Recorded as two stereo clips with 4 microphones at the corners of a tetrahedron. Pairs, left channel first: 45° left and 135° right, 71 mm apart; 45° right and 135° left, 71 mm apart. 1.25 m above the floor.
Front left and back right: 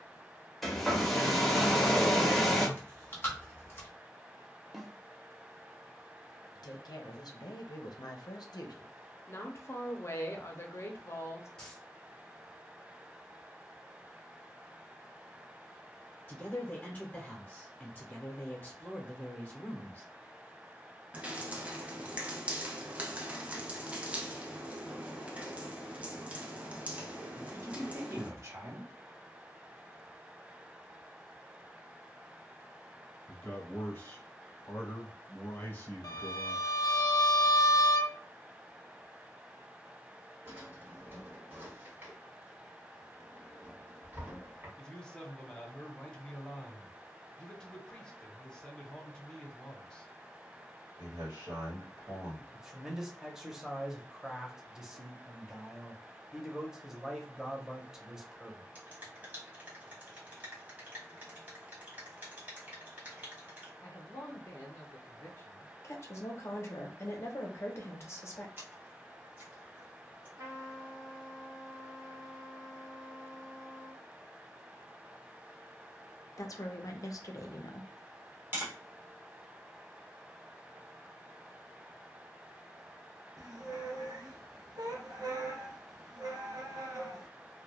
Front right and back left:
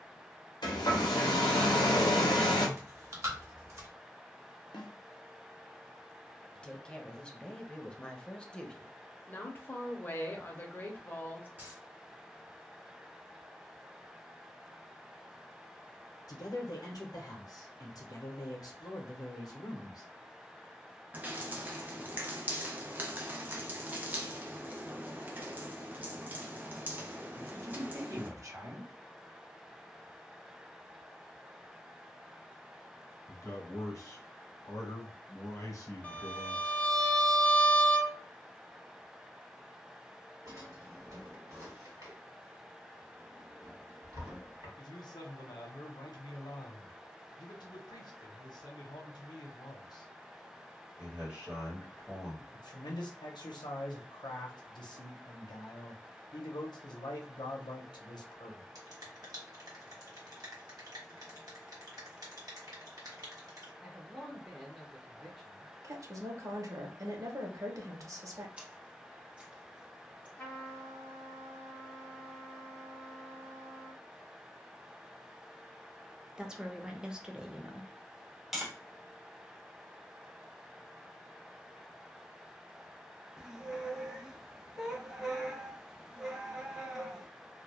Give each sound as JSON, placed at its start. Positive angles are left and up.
{"t": 0.6, "sound": "a hair dryer", "azimuth_deg": -40, "distance_m": 0.7}
{"t": 2.8, "sound": "chewing", "azimuth_deg": 95, "distance_m": 1.0}
{"t": 4.7, "sound": "a snare drum", "azimuth_deg": -45, "distance_m": 0.7}
{"t": 6.5, "sound": "a woman speaking", "azimuth_deg": 30, "distance_m": 0.6}
{"t": 9.3, "sound": "a woman speaking", "azimuth_deg": 5, "distance_m": 0.6}
{"t": 11.6, "sound": "a dropped coin", "azimuth_deg": 115, "distance_m": 1.3}
{"t": 16.3, "sound": "a man speaking", "azimuth_deg": -20, "distance_m": 0.7}
{"t": 21.1, "sound": "dripping", "azimuth_deg": 175, "distance_m": 0.5}
{"t": 27.3, "sound": "a woman speaking", "azimuth_deg": 180, "distance_m": 0.9}
{"t": 33.3, "sound": "a man speaking", "azimuth_deg": -10, "distance_m": 1.0}
{"t": 36.0, "sound": "a violin", "azimuth_deg": 15, "distance_m": 0.6}
{"t": 40.5, "sound": "a drawer", "azimuth_deg": 170, "distance_m": 1.4}
{"t": 44.8, "sound": "a man speaking", "azimuth_deg": -35, "distance_m": 0.8}
{"t": 51.0, "sound": "a man speaking", "azimuth_deg": -160, "distance_m": 1.1}
{"t": 52.5, "sound": "a man speaking", "azimuth_deg": -50, "distance_m": 0.7}
{"t": 58.8, "sound": "a finger snap", "azimuth_deg": 165, "distance_m": 1.3}
{"t": 63.8, "sound": "a man speaking", "azimuth_deg": 55, "distance_m": 0.6}
{"t": 65.8, "sound": "a woman speaking", "azimuth_deg": 95, "distance_m": 0.8}
{"t": 68.6, "sound": "a splash", "azimuth_deg": -165, "distance_m": 0.9}
{"t": 70.4, "sound": "a trumpet", "azimuth_deg": -115, "distance_m": 1.2}
{"t": 76.4, "sound": "a woman speaking", "azimuth_deg": 60, "distance_m": 0.6}
{"t": 78.5, "sound": "tapping", "azimuth_deg": -145, "distance_m": 1.0}
{"t": 83.4, "sound": "a squeak", "azimuth_deg": -145, "distance_m": 0.6}